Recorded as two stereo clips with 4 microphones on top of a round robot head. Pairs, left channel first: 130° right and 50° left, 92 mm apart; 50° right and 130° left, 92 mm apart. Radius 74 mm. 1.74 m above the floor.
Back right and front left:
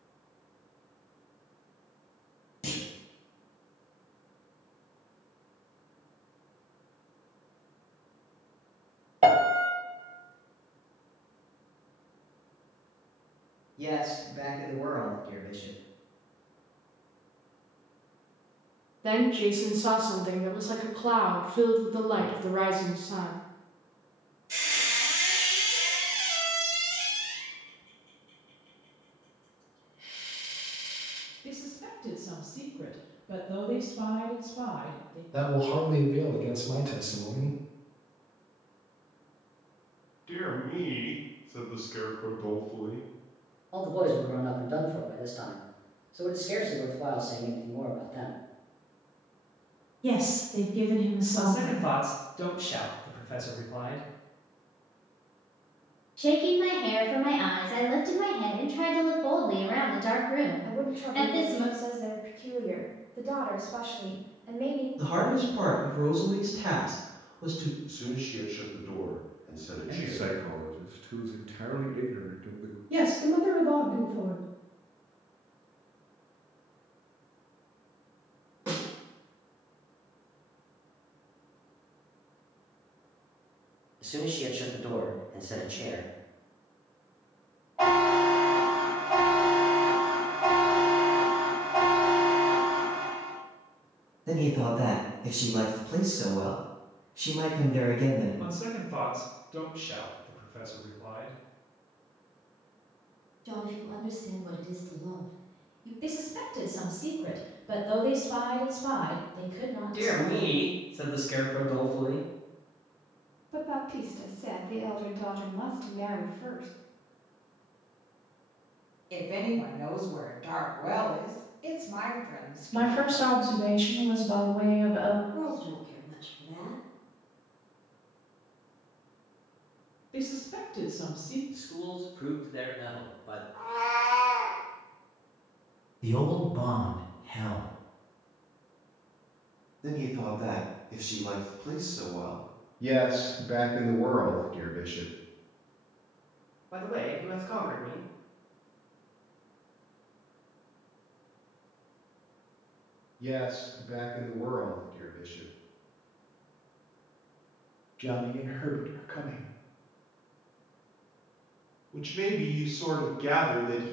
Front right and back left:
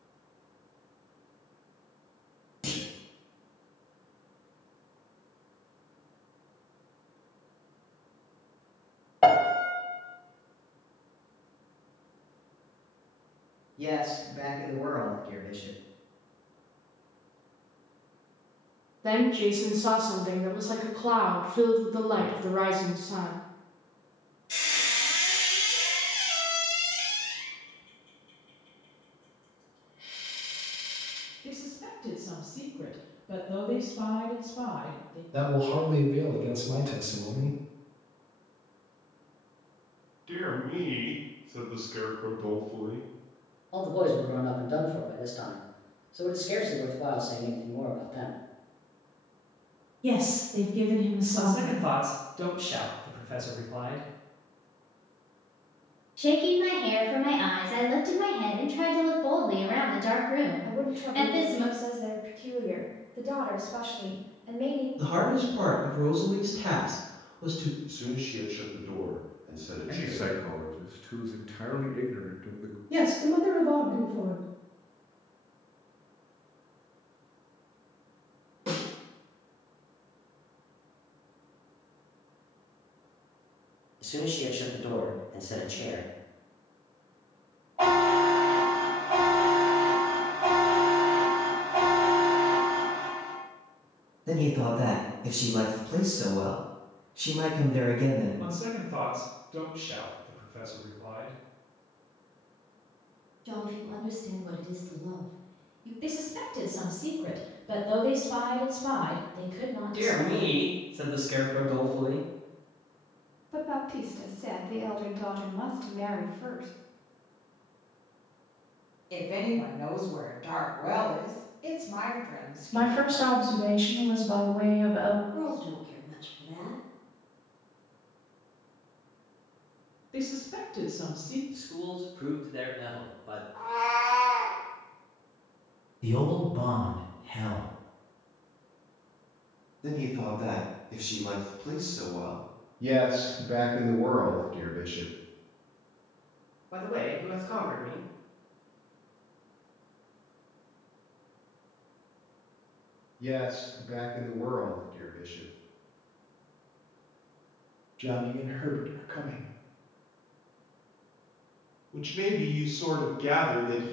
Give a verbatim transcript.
Yes, back to the world, dear Bishop. Then Jason saw something that was like a cloud filled with the light of the rising sun. They suspected some secret, but though they spied and spied, they That will hardly avail against my testimony. Dear me, said the Scarecrow dolefully. All the boys were grown up and done for by this time, so it is scarcely worthwhile saying anything more about them. Yes, they've given him some... On second thoughts, don't shout, the professor replied. Shaking my hair from my eyes, I lifted my head and tried to look boldly around the dark room. I wouldn't trouble At you this if Joe says they're peculiar, the daughter especially, and maybe... The hardest part of Rosalie's task was to... As soon as she had shut the door and set a Any chair... psychologist who is entirely ignorant of the... Yes, the mother of our Buford. As soon as she had shut the door and set a chair... Then he thought that, if she liked the place so well, she might come there again then. On second thoughts, don't shout, the professor replied. John, if you understand what it is to love, you... They suspected some secret, but though they spied and spied, they could not Dear discover... me, said the Scarecrow dolefully. But Baptista said the elder daughter must marry first. If anyone knows where a dark well is, it's my friend Scarecrow. My first observation was by way of El... Girls don't care much for that. They suspected some secret... The schools proved their mettle by the... The old bond held. Then he thought that, if she liked the place so well... Yes, back in the world, dear Bishop. By the way, who hath conquered me? Yes, back in the world, dear Bishop. Johnny and Herbert are coming. Which maybe you sort of gather that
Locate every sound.
2.6 s a clunk: 140° right, 0.7 m
9.2 s a piano: 40° left, 1.6 m
13.8 s a man speaking: 95° left, 1.0 m
19.0 s a woman speaking: 80° left, 0.6 m
24.5 s a squeak: 5° right, 0.8 m
31.4 s a woman speaking: 40° left, 0.9 m
35.3 s a man speaking: 130° left, 1.0 m
40.3 s a man speaking: 160° left, 0.9 m
43.7 s a man speaking: 20° right, 0.9 m
50.0 s a woman speaking: 125° left, 1.2 m
51.4 s a man speaking: 175° left, 0.5 m
56.2 s a woman speaking: 50° right, 1.0 m
60.6 s a woman speaking: 115° left, 1.0 m
65.0 s a woman speaking: 105° left, 1.4 m
67.8 s a man speaking: 135° left, 0.7 m
69.9 s a man speaking: 40° left, 0.5 m
72.9 s a man speaking: 70° left, 1.0 m
78.7 s a snare drum: 110° left, 0.9 m
84.0 s a man speaking: 30° right, 0.7 m
87.8 s a buzzer: 130° left, 1.5 m
94.3 s a man speaking: 110° left, 1.6 m
98.4 s a man speaking: 120° left, 0.6 m
103.5 s a woman speaking: 100° left, 1.0 m
106.0 s a woman speaking: 100° left, 1.4 m
109.9 s a man speaking: 165° left, 1.0 m
113.5 s a woman speaking: 45° left, 1.5 m
119.1 s a woman speaking: 5° left, 0.8 m
122.7 s a woman speaking: 30° left, 1.0 m
125.3 s a woman speaking: 50° left, 1.4 m
130.1 s a woman speaking: 95° right, 0.6 m
131.5 s a man speaking: 175° left, 0.6 m
133.5 s a cat meowing: 60° left, 1.3 m
136.0 s a man speaking: 60° right, 0.9 m
139.8 s a man speaking: 10° right, 0.7 m
142.8 s a man speaking: 125° left, 0.6 m
146.7 s a man speaking: 45° right, 0.8 m
153.2 s a man speaking: 25° left, 1.1 m
158.0 s a man speaking: 150° left, 0.7 m
161.9 s a man speaking: 50° right, 0.7 m